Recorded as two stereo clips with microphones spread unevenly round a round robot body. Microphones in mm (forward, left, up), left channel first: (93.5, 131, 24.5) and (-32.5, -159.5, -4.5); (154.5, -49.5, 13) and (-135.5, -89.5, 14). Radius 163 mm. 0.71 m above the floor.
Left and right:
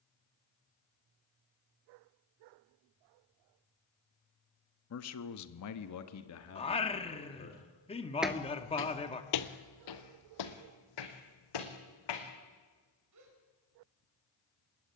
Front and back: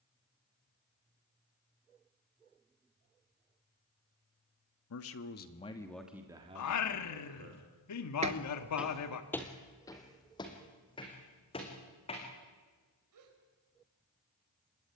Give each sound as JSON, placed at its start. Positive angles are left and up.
{"t": 4.9, "sound": "a man speaking", "azimuth_deg": 25, "distance_m": 1.4}
{"t": 6.5, "sound": "singing", "azimuth_deg": -10, "distance_m": 1.5}
{"t": 8.2, "sound": "footsteps", "azimuth_deg": 150, "distance_m": 0.7}
{"t": 13.1, "sound": "a gasp", "azimuth_deg": -155, "distance_m": 4.5}